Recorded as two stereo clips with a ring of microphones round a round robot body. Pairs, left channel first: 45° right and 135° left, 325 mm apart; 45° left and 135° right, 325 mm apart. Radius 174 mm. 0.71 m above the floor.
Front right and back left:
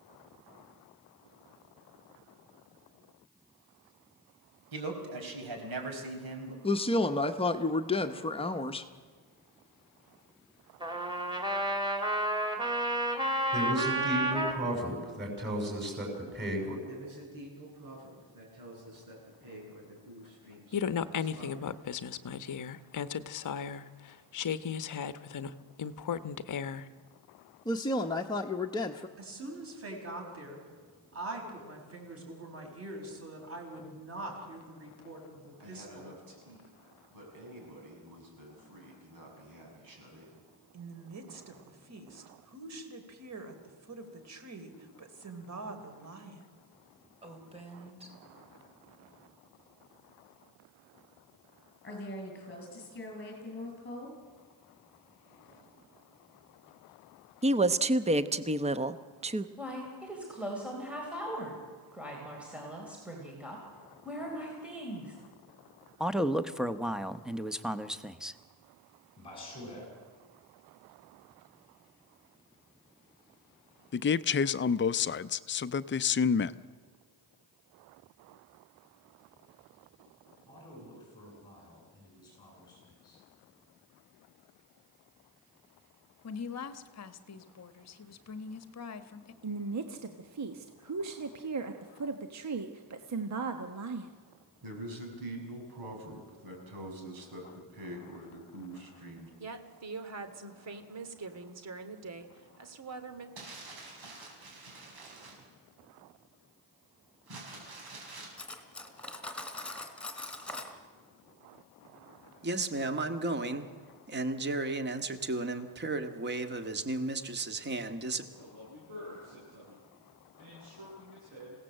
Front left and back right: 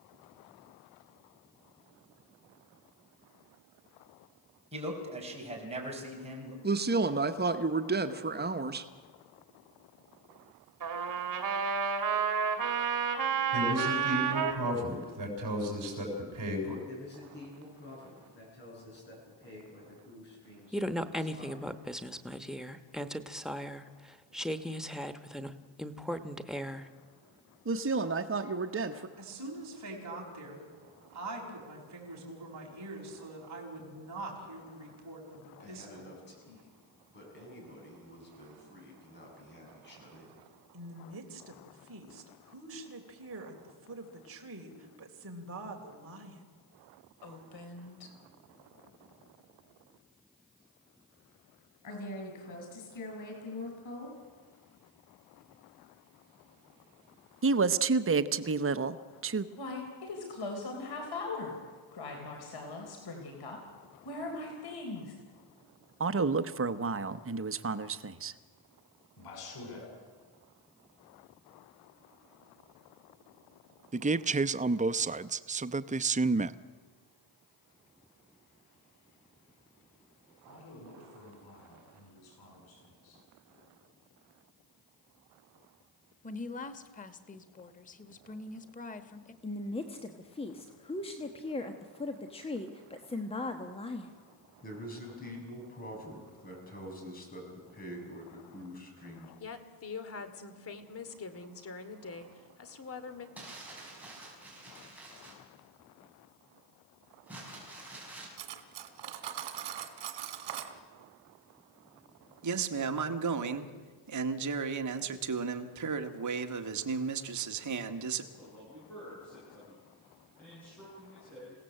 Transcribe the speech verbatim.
He looked as she had never seen him. Lucille and I thought you were dead for hours. There is a deeper proverb that tells us that the pig or there is a deeper proverb that tells us that the pig or the goose dreams. You don't know anything about business, my dear, answered the sire, shaking his head with an important air. Lucille and I thought you were dead for... As soon as Faye got there, I put my fingers over my ears so that I would not hear the report of the pistol. I had enough tea, but anybody who has been free cannot be had shut in. In the midst of the feast, who should appear at the foot of the tree but Simba the lion? Opened. Are there any crows to scare away at the North Pole? He was too big to be little, too... Why, it is close on the half hour, cried Marcella, springing up. Where are my things? Otto looked for a while into his father's face. Basura. They gave chase on both sides, so that they soon met. Otto looked for a while into his father's face. When he last passed these borders, he was bringing his bride from... In the midst of the feast, who should appear at the foot of the tree but Simba the lion? There is indeed no proverb that tells us that the pig or the goose dreamed. Yet Theo had some faint misgivings during the day as to whether... Yes, ma'am, I'm going. And Jerry, in answer to an imperative wave of his new mistress's hand, disappeared.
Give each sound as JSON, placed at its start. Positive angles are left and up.
{"t": 4.7, "sound": "a man speaking", "azimuth_deg": 155, "distance_m": 4.5}
{"t": 6.6, "sound": "a woman speaking", "azimuth_deg": -105, "distance_m": 1.0}
{"t": 10.8, "sound": "a trumpet", "azimuth_deg": -150, "distance_m": 2.5}
{"t": 13.5, "sound": "a man speaking", "azimuth_deg": -165, "distance_m": 6.5}
{"t": 16.9, "sound": "a man speaking", "azimuth_deg": 105, "distance_m": 9.5}
{"t": 20.7, "sound": "a woman speaking", "azimuth_deg": -45, "distance_m": 0.9}
{"t": 27.6, "sound": "a woman speaking", "azimuth_deg": -115, "distance_m": 0.9}
{"t": 29.2, "sound": "a woman speaking", "azimuth_deg": -175, "distance_m": 5.0}
{"t": 35.6, "sound": "a man speaking", "azimuth_deg": 105, "distance_m": 7.0}
{"t": 40.7, "sound": "a woman speaking", "azimuth_deg": 175, "distance_m": 3.0}
{"t": 47.2, "sound": "a woman speaking", "azimuth_deg": 65, "distance_m": 4.0}
{"t": 51.8, "sound": "a woman speaking", "azimuth_deg": 15, "distance_m": 7.0}
{"t": 57.4, "sound": "a woman speaking", "azimuth_deg": -165, "distance_m": 0.8}
{"t": 59.6, "sound": "a woman speaking", "azimuth_deg": 50, "distance_m": 3.5}
{"t": 66.0, "sound": "a man speaking", "azimuth_deg": -140, "distance_m": 0.9}
{"t": 69.2, "sound": "a man speaking", "azimuth_deg": 30, "distance_m": 8.0}
{"t": 73.9, "sound": "a man speaking", "azimuth_deg": -80, "distance_m": 0.6}
{"t": 80.5, "sound": "a man speaking", "azimuth_deg": 35, "distance_m": 10.0}
{"t": 86.2, "sound": "a woman speaking", "azimuth_deg": -15, "distance_m": 1.4}
{"t": 89.4, "sound": "a woman speaking", "azimuth_deg": 115, "distance_m": 1.2}
{"t": 94.6, "sound": "a man speaking", "azimuth_deg": 110, "distance_m": 5.5}
{"t": 99.4, "sound": "a woman speaking", "azimuth_deg": 95, "distance_m": 1.9}
{"t": 103.4, "sound": "crumpling", "azimuth_deg": 140, "distance_m": 6.0}
{"t": 108.4, "sound": "cutlery clinking", "azimuth_deg": -130, "distance_m": 1.9}
{"t": 112.4, "sound": "a man speaking", "azimuth_deg": -170, "distance_m": 1.5}
{"t": 118.3, "sound": "a man speaking", "azimuth_deg": 130, "distance_m": 10.0}